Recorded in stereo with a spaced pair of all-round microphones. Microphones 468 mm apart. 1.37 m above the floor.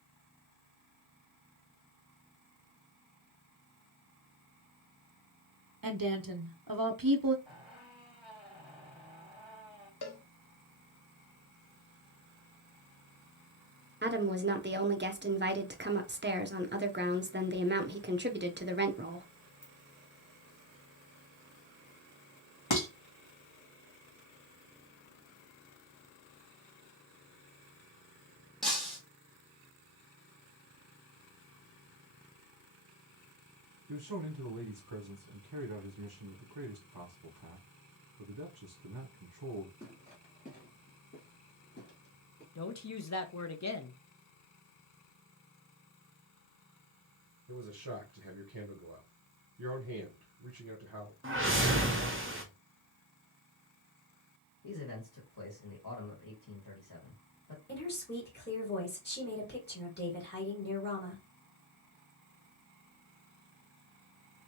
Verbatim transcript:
And Danton, of all people... Adam was not the only guest invited to come upstairs on other grounds than the amount he contributed to the rent roll. He was shown into the lady's presence and carried out his mission with the greatest possible tact, but the Duchess could not control... Don't use that word again. It was a shock to have your candle go out. Your own hand, reaching out to Howell. These events took place in the autumn of eighteen thirty-seven. But in her sweet, clear voice, she made a picture of David hiding near Rama.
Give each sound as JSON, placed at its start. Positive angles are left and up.
{"t": 5.8, "sound": "a woman speaking", "side_deg": -45, "distance_m": 0.7}
{"t": 7.5, "sound": "a squeak", "side_deg": 70, "distance_m": 1.8}
{"t": 10.0, "sound": "a cowbell", "side_deg": 55, "distance_m": 0.6}
{"t": 14.0, "sound": "a woman speaking", "side_deg": -25, "distance_m": 0.6}
{"t": 19.6, "sound": "a ringtone", "side_deg": 80, "distance_m": 1.8}
{"t": 22.7, "sound": "dishes clattering", "side_deg": 75, "distance_m": 1.2}
{"t": 28.6, "sound": "breaking glass", "side_deg": 0, "distance_m": 1.6}
{"t": 33.9, "sound": "a man speaking", "side_deg": -50, "distance_m": 0.8}
{"t": 39.8, "sound": "footsteps", "side_deg": 10, "distance_m": 1.9}
{"t": 42.5, "sound": "a woman speaking", "side_deg": 35, "distance_m": 0.6}
{"t": 47.5, "sound": "a man speaking", "side_deg": -50, "distance_m": 0.9}
{"t": 51.2, "sound": "a whoosh", "side_deg": -25, "distance_m": 0.8}
{"t": 54.6, "sound": "a man speaking", "side_deg": 50, "distance_m": 1.3}
{"t": 57.7, "sound": "a woman speaking", "side_deg": 20, "distance_m": 1.9}